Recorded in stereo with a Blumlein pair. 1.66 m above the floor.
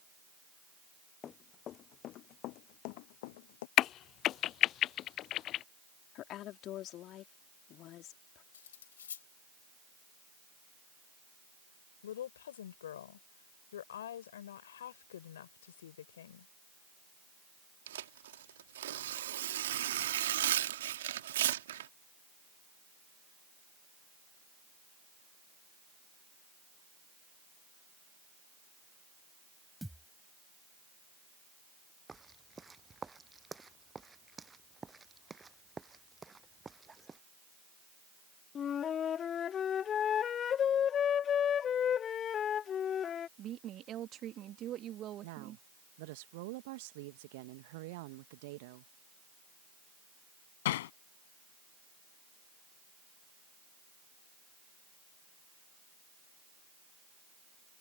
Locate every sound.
1.2 s running footsteps: 25° left; by 3.7 s 55° left
3.8 s a crack: 35° left
6.2 s a woman speaking: 35° left
8.5 s cutlery clinking: 65° left
12.0 s a woman speaking: 60° left
17.9 s tearing paper: 60° right
29.8 s a thud: straight ahead
32.1 s footsteps: 15° right
38.5 s a flute: 25° left
43.4 s a woman speaking: 30° right
45.2 s a woman speaking: 50° right
50.6 s hammering: 55° left